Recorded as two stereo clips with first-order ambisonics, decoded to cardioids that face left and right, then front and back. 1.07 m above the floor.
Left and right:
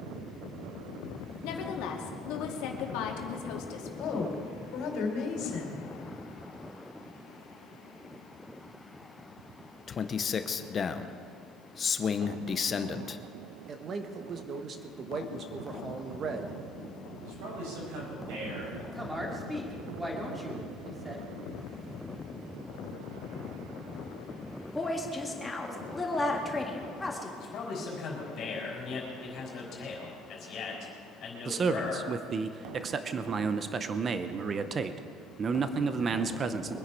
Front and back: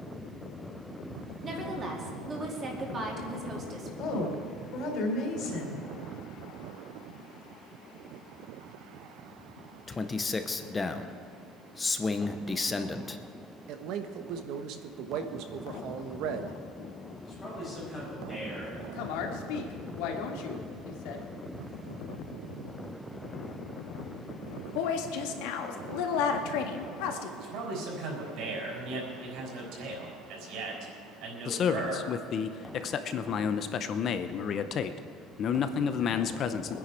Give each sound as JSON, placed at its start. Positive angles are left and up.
{"t": 1.4, "sound": "a woman speaking", "azimuth_deg": 115, "distance_m": 2.5}
{"t": 4.0, "sound": "a woman speaking", "azimuth_deg": 45, "distance_m": 3.0}
{"t": 9.9, "sound": "a man speaking", "azimuth_deg": 60, "distance_m": 0.7}
{"t": 13.7, "sound": "a man speaking", "azimuth_deg": -150, "distance_m": 1.1}
{"t": 17.2, "sound": "a man speaking", "azimuth_deg": -80, "distance_m": 7.0}
{"t": 18.9, "sound": "a woman speaking", "azimuth_deg": -10, "distance_m": 2.0}
{"t": 24.8, "sound": "a woman speaking", "azimuth_deg": 5, "distance_m": 1.8}
{"t": 27.4, "sound": "a man speaking", "azimuth_deg": 145, "distance_m": 5.0}
{"t": 31.4, "sound": "a man speaking", "azimuth_deg": -35, "distance_m": 0.6}